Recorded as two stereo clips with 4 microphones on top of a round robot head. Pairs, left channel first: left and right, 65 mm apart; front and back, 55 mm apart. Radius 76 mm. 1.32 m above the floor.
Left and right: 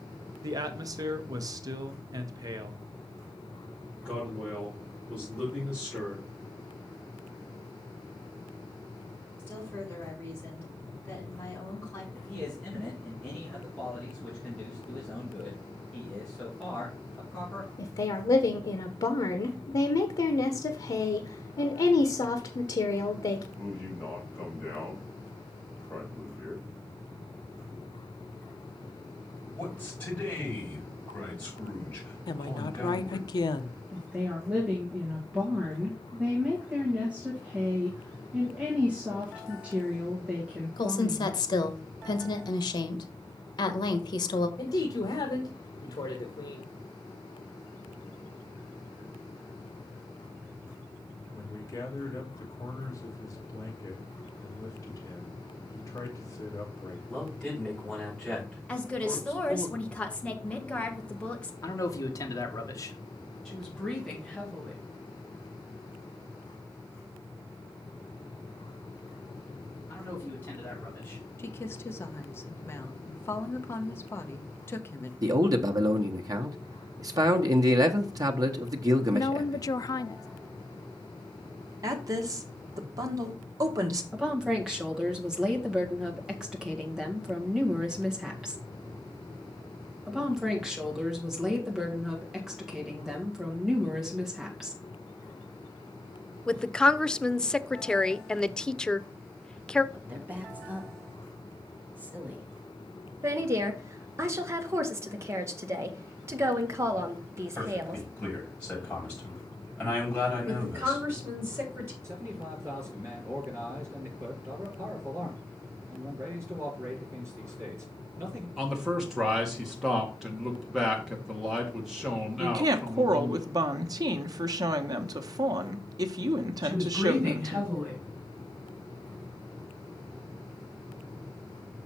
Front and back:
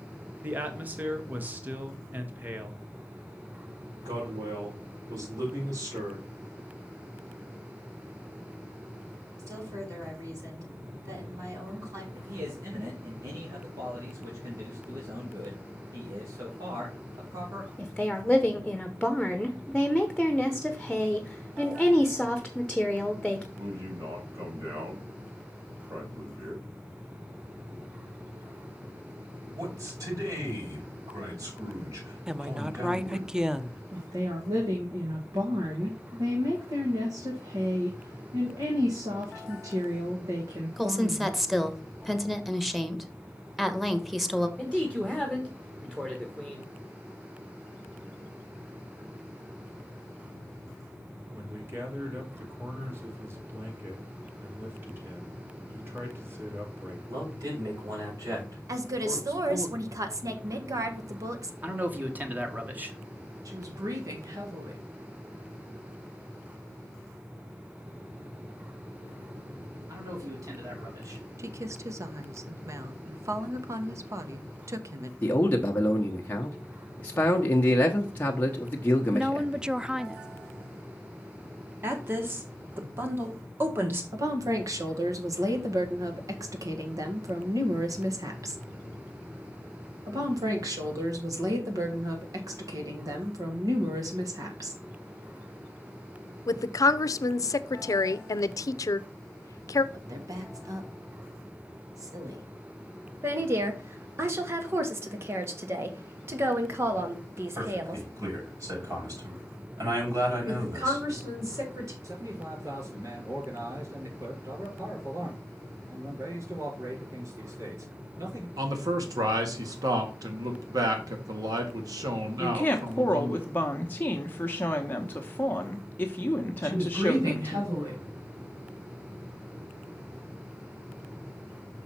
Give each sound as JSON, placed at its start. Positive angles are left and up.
{"t": 0.4, "sound": "a man speaking", "azimuth_deg": -115, "distance_m": 0.9}
{"t": 4.0, "sound": "a man speaking", "azimuth_deg": -170, "distance_m": 4.5}
{"t": 9.4, "sound": "a woman speaking", "azimuth_deg": 165, "distance_m": 5.5}
{"t": 12.1, "sound": "a man speaking", "azimuth_deg": 170, "distance_m": 2.5}
{"t": 17.8, "sound": "a woman speaking", "azimuth_deg": 85, "distance_m": 0.9}
{"t": 23.5, "sound": "a man speaking", "azimuth_deg": 155, "distance_m": 5.0}
{"t": 29.6, "sound": "a man speaking", "azimuth_deg": 165, "distance_m": 6.0}
{"t": 32.3, "sound": "a woman speaking", "azimuth_deg": 105, "distance_m": 0.8}
{"t": 33.9, "sound": "a woman speaking", "azimuth_deg": -165, "distance_m": 1.8}
{"t": 40.8, "sound": "a woman speaking", "azimuth_deg": 95, "distance_m": 1.3}
{"t": 44.6, "sound": "a man speaking", "azimuth_deg": 105, "distance_m": 1.4}
{"t": 51.3, "sound": "a man speaking", "azimuth_deg": 140, "distance_m": 3.0}
{"t": 57.1, "sound": "a man speaking", "azimuth_deg": 170, "distance_m": 5.5}
{"t": 58.7, "sound": "a woman speaking", "azimuth_deg": 165, "distance_m": 1.5}
{"t": 61.6, "sound": "a man speaking", "azimuth_deg": 125, "distance_m": 1.7}
{"t": 63.5, "sound": "a woman speaking", "azimuth_deg": 175, "distance_m": 2.0}
{"t": 69.9, "sound": "a man speaking", "azimuth_deg": 155, "distance_m": 2.5}
{"t": 71.4, "sound": "a woman speaking", "azimuth_deg": 150, "distance_m": 1.0}
{"t": 75.2, "sound": "a man speaking", "azimuth_deg": -60, "distance_m": 0.8}
{"t": 79.1, "sound": "a woman speaking", "azimuth_deg": 105, "distance_m": 0.6}
{"t": 81.8, "sound": "a woman speaking", "azimuth_deg": -125, "distance_m": 1.4}
{"t": 84.1, "sound": "a woman speaking", "azimuth_deg": -170, "distance_m": 1.8}
{"t": 90.1, "sound": "a woman speaking", "azimuth_deg": -175, "distance_m": 2.5}
{"t": 96.5, "sound": "a woman speaking", "azimuth_deg": 10, "distance_m": 0.6}
{"t": 99.9, "sound": "a woman speaking", "azimuth_deg": -155, "distance_m": 1.8}
{"t": 103.2, "sound": "a woman speaking", "azimuth_deg": -135, "distance_m": 1.3}
{"t": 107.5, "sound": "a man speaking", "azimuth_deg": 165, "distance_m": 6.0}
{"t": 110.5, "sound": "a woman speaking", "azimuth_deg": -150, "distance_m": 3.0}
{"t": 112.0, "sound": "a man speaking", "azimuth_deg": -140, "distance_m": 4.5}
{"t": 118.6, "sound": "a man speaking", "azimuth_deg": -175, "distance_m": 1.8}
{"t": 122.4, "sound": "a woman speaking", "azimuth_deg": -65, "distance_m": 0.8}
{"t": 126.6, "sound": "a woman speaking", "azimuth_deg": -150, "distance_m": 4.0}